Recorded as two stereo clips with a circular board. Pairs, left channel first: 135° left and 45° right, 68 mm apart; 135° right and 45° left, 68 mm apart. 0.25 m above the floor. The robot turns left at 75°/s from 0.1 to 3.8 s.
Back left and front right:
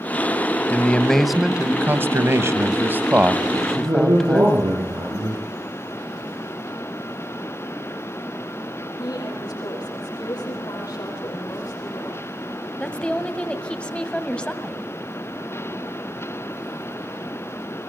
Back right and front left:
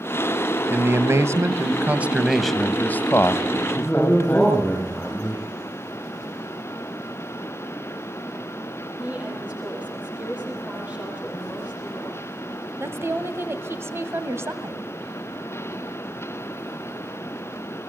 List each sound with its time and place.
0.7 s a man speaking: 85° left, 1.3 m; by 4.5 s 145° right, 1.3 m
3.5 s a man speaking: 30° right, 7 m; by 5.4 s 50° right, 7 m
9.0 s a woman speaking: 115° left, 7.5 m
12.8 s a woman speaking: 70° left, 1.9 m